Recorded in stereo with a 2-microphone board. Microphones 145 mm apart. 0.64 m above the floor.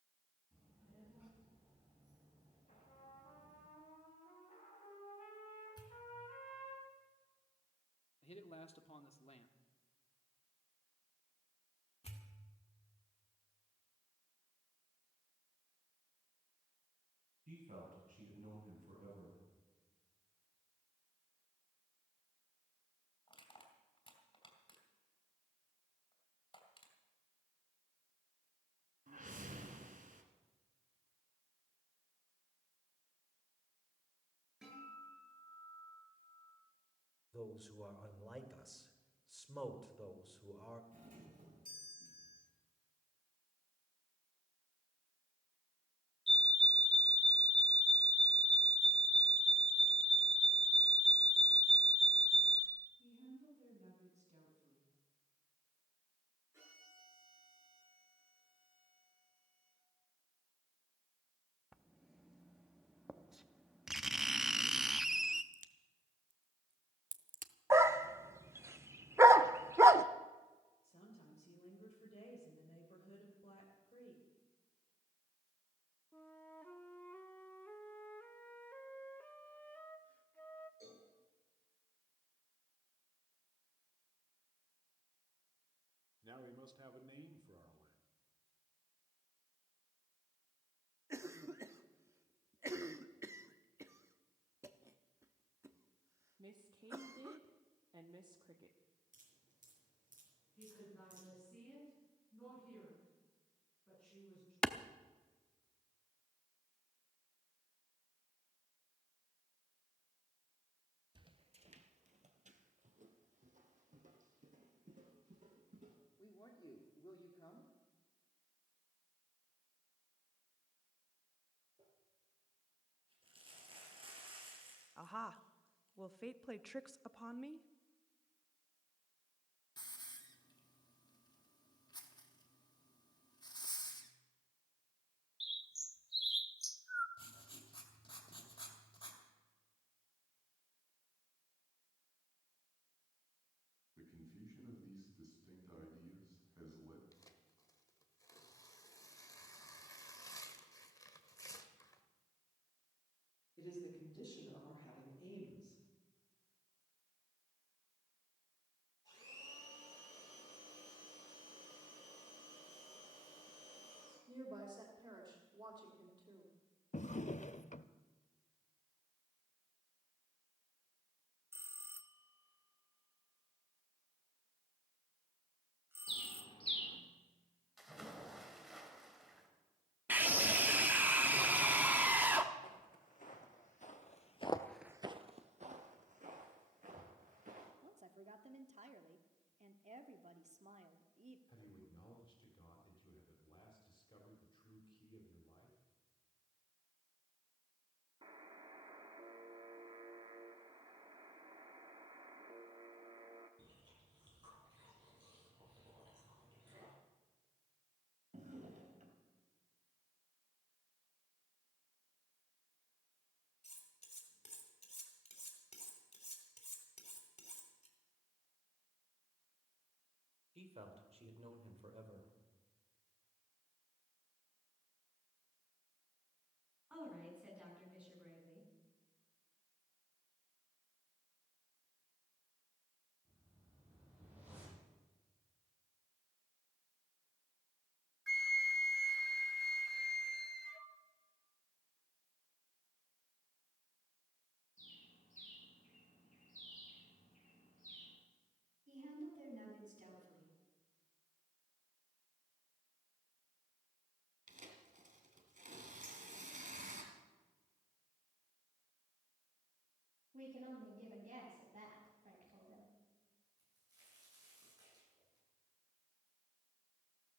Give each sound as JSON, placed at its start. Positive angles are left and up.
{"t": 0.5, "sound": "a child speaking", "side_deg": -5, "distance_m": 4.5}
{"t": 2.7, "sound": "a trumpet", "side_deg": 60, "distance_m": 4.5}
{"t": 5.8, "sound": "a pop", "side_deg": 30, "distance_m": 3.0}
{"t": 8.2, "sound": "a man speaking", "side_deg": 50, "distance_m": 1.1}
{"t": 12.0, "sound": "a pop", "side_deg": 50, "distance_m": 2.0}
{"t": 17.5, "sound": "a man speaking", "side_deg": -80, "distance_m": 5.5}
{"t": 23.3, "sound": "crushing", "side_deg": 40, "distance_m": 2.5}
{"t": 29.1, "sound": "a whoosh", "side_deg": -80, "distance_m": 1.6}
{"t": 34.6, "sound": "a guitar", "side_deg": -5, "distance_m": 7.5}
{"t": 37.3, "sound": "a man speaking", "side_deg": 0, "distance_m": 2.0}
{"t": 40.9, "sound": "a doorbell", "side_deg": -80, "distance_m": 6.0}
{"t": 46.3, "sound": "a fire alarm", "side_deg": 0, "distance_m": 2.0}
{"t": 53.0, "sound": "a woman speaking", "side_deg": -55, "distance_m": 5.5}
{"t": 56.5, "sound": "a violin", "side_deg": -20, "distance_m": 9.0}
{"t": 61.7, "sound": "writing", "side_deg": -5, "distance_m": 0.7}
{"t": 65.5, "sound": "a crack", "side_deg": -80, "distance_m": 0.7}
{"t": 67.7, "sound": "a dog barking", "side_deg": -20, "distance_m": 0.6}
{"t": 70.8, "sound": "a woman speaking", "side_deg": 50, "distance_m": 3.0}
{"t": 76.1, "sound": "a flute", "side_deg": 10, "distance_m": 0.7}
{"t": 80.8, "sound": "a cowbell", "side_deg": -25, "distance_m": 9.5}
{"t": 86.2, "sound": "a man speaking", "side_deg": -35, "distance_m": 1.4}
{"t": 91.1, "sound": "a cough", "side_deg": -20, "distance_m": 0.9}
{"t": 96.4, "sound": "a woman speaking", "side_deg": -35, "distance_m": 1.0}
{"t": 99.1, "sound": "dripping", "side_deg": -70, "distance_m": 5.5}
{"t": 100.6, "sound": "a woman speaking", "side_deg": 5, "distance_m": 8.0}
{"t": 104.6, "sound": "a clap", "side_deg": 5, "distance_m": 0.6}
{"t": 111.2, "sound": "footsteps", "side_deg": -35, "distance_m": 0.7}
{"t": 116.2, "sound": "a man speaking", "side_deg": 30, "distance_m": 1.6}
{"t": 121.8, "sound": "crumpling", "side_deg": -40, "distance_m": 4.0}
{"t": 125.0, "sound": "a woman speaking", "side_deg": 0, "distance_m": 0.5}
{"t": 129.8, "sound": "a hiss", "side_deg": 30, "distance_m": 1.3}
{"t": 135.4, "sound": "a bird", "side_deg": -5, "distance_m": 0.6}
{"t": 137.2, "sound": "writing", "side_deg": 40, "distance_m": 2.5}
{"t": 144.0, "sound": "a man speaking", "side_deg": -25, "distance_m": 6.5}
{"t": 147.1, "sound": "tearing paper", "side_deg": 25, "distance_m": 1.2}
{"t": 153.6, "sound": "a man speaking", "side_deg": 30, "distance_m": 9.5}
{"t": 159.1, "sound": "a blender", "side_deg": 30, "distance_m": 9.0}
{"t": 164.3, "sound": "a woman speaking", "side_deg": -35, "distance_m": 2.5}
{"t": 166.9, "sound": "a drawer", "side_deg": 65, "distance_m": 0.5}
{"t": 171.5, "sound": "a bell", "side_deg": -15, "distance_m": 0.6}
{"t": 176.1, "sound": "a bird", "side_deg": 40, "distance_m": 1.8}
{"t": 177.8, "sound": "a splash", "side_deg": -5, "distance_m": 3.0}
{"t": 180.1, "sound": "a scream", "side_deg": -15, "distance_m": 1.2}
{"t": 182.6, "sound": "footsteps", "side_deg": 75, "distance_m": 3.0}
{"t": 187.8, "sound": "a woman speaking", "side_deg": -60, "distance_m": 1.2}
{"t": 191.5, "sound": "a man speaking", "side_deg": 40, "distance_m": 2.5}
{"t": 198.2, "sound": "a buzzer", "side_deg": -40, "distance_m": 1.1}
{"t": 203.6, "sound": "chewing", "side_deg": -35, "distance_m": 9.0}
{"t": 208.3, "sound": "a drawer", "side_deg": -65, "distance_m": 2.5}
{"t": 213.6, "sound": "cutlery clinking", "side_deg": 60, "distance_m": 3.5}
{"t": 220.6, "sound": "a man speaking", "side_deg": -50, "distance_m": 2.5}
{"t": 226.9, "sound": "a woman speaking", "side_deg": -10, "distance_m": 8.0}
{"t": 233.2, "sound": "a whoosh", "side_deg": -15, "distance_m": 8.0}
{"t": 238.3, "sound": "a flute", "side_deg": 5, "distance_m": 1.4}
{"t": 244.8, "sound": "a bird", "side_deg": 65, "distance_m": 4.5}
{"t": 248.9, "sound": "a woman speaking", "side_deg": -70, "distance_m": 5.5}
{"t": 254.5, "sound": "tearing paper", "side_deg": -70, "distance_m": 2.5}
{"t": 256.0, "sound": "a clink", "side_deg": -80, "distance_m": 6.0}
{"t": 260.3, "sound": "a woman speaking", "side_deg": -70, "distance_m": 4.5}
{"t": 263.6, "sound": "a crack", "side_deg": -30, "distance_m": 9.0}